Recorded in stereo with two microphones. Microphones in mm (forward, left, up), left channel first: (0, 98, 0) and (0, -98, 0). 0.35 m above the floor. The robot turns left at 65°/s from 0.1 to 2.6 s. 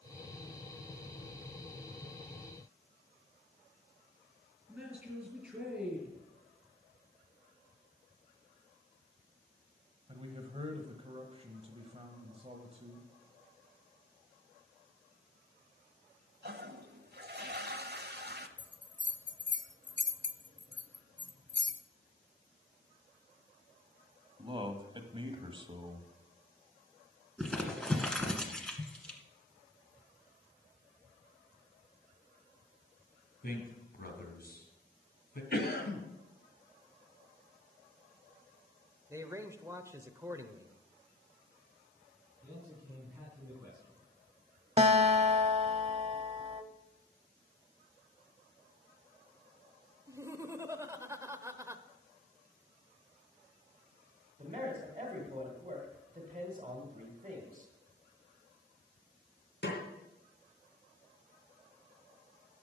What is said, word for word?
Master is betrayed. And we have heard of the corruption to be found in solitude. Love had made her so. Think, brothers. They arranged watches accordingly. The answer came half of the question. The merit of every poetic work depends on three things.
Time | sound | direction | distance
4.7 | a man speaking | 5° right (ahead or behind) | 5.5 m
10.1 | a man speaking | 30° right (ahead or behind) | 1.4 m
16.4 | a toilet flushing | 55° right (ahead or behind) | 1.0 m
18.6 | a bell | 35° right (ahead or behind) | 0.8 m
24.4 | a man speaking | 25° right (ahead or behind) | 1.6 m
27.4 | crumpling | 5° left (ahead or behind) | 1.6 m
33.4 | a man speaking | 50° left (ahead or behind) | 3 m
35.5 | a cough | 55° left (ahead or behind) | 2.5 m
39.1 | a man speaking | 15° right (ahead or behind) | 0.9 m
42.4 | a man speaking | 5° right (ahead or behind) | 5 m
44.8 | a guitar | 30° right (ahead or behind) | 0.7 m
50.1 | laughter | 15° right (ahead or behind) | 0.9 m
54.4 | a man speaking | 25° right (ahead or behind) | 2.5 m
59.6 | a snare drum | 60° left (ahead or behind) | 3.5 m